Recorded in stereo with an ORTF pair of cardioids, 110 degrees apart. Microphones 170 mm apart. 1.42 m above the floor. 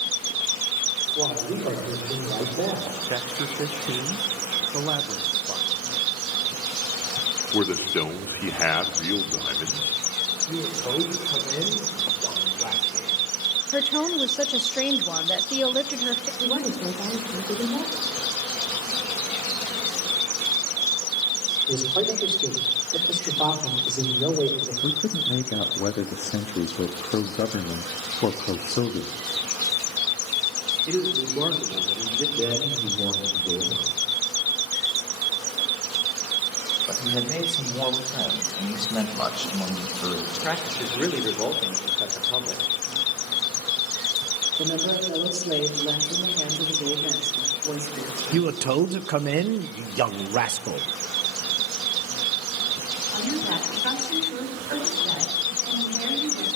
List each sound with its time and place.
1.1 s a man speaking: 60° right, 4.5 m
3.1 s a man speaking: 25° right, 0.7 m
7.5 s a man speaking: 10° left, 1.2 m
10.5 s a man speaking: 10° right, 2 m
13.7 s a woman speaking: 5° left, 0.5 m
16.4 s a woman speaking: 5° left, 1.6 m
21.7 s a man speaking: 30° right, 3.5 m
24.8 s a man speaking: 40° left, 0.7 m
30.9 s a man speaking: 10° right, 2.5 m
32.4 s a man speaking: 10° right, 3.5 m
36.9 s a man speaking: 5° left, 1.9 m
40.3 s a man speaking: 5° left, 1.5 m
44.6 s a woman speaking: 35° right, 2.5 m
48.3 s a man speaking: 65° right, 0.6 m
53.1 s a woman speaking: 65° right, 5 m